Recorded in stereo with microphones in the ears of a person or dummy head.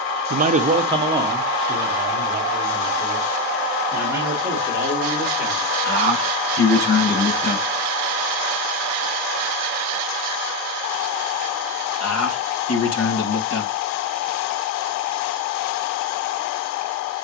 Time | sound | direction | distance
0.3 | a man speaking | 45° right (ahead or behind) | 0.5 m
5.8 | a man speaking | 25° right (ahead or behind) | 6.5 m
12.0 | a man speaking | 85° left | 2.5 m